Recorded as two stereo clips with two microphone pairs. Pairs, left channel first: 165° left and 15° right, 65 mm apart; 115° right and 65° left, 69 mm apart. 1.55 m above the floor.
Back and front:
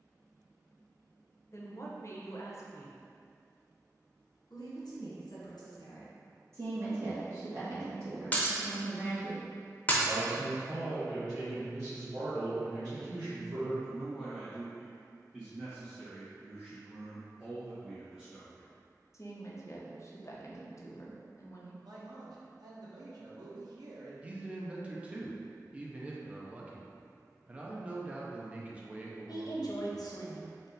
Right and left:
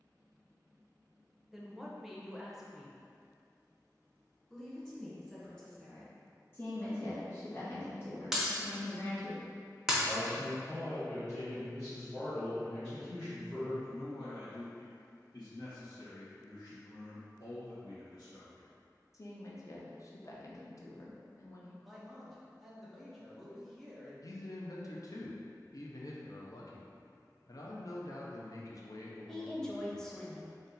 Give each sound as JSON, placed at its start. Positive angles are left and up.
{"t": 1.5, "sound": "a woman speaking", "azimuth_deg": 155, "distance_m": 0.7}
{"t": 4.5, "sound": "a woman speaking", "azimuth_deg": 170, "distance_m": 1.4}
{"t": 6.5, "sound": "a woman speaking", "azimuth_deg": -60, "distance_m": 1.1}
{"t": 8.3, "sound": "breaking glass", "azimuth_deg": 150, "distance_m": 0.7}
{"t": 10.0, "sound": "a man speaking", "azimuth_deg": -20, "distance_m": 1.4}
{"t": 13.8, "sound": "a man speaking", "azimuth_deg": -100, "distance_m": 1.0}
{"t": 19.1, "sound": "a woman speaking", "azimuth_deg": -150, "distance_m": 0.7}
{"t": 21.8, "sound": "a man speaking", "azimuth_deg": -25, "distance_m": 1.0}
{"t": 24.2, "sound": "a man speaking", "azimuth_deg": -85, "distance_m": 0.7}
{"t": 29.3, "sound": "a woman speaking", "azimuth_deg": 165, "distance_m": 0.8}